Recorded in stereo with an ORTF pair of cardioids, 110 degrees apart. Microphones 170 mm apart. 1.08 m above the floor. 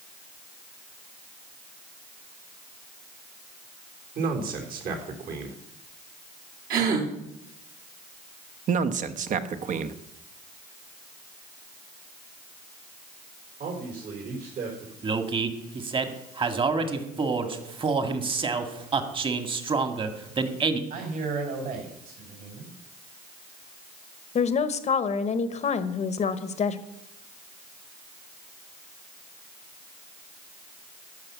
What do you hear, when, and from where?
4.2 s a man speaking: 60° right, 3.5 m
6.7 s a gasp: 60° right, 3 m
8.7 s a man speaking: 50° right, 1.2 m
13.6 s a man speaking: 65° right, 4 m
15.0 s a man speaking: 30° right, 1.9 m
20.9 s a man speaking: 60° right, 6 m
24.4 s a woman speaking: 45° left, 1.1 m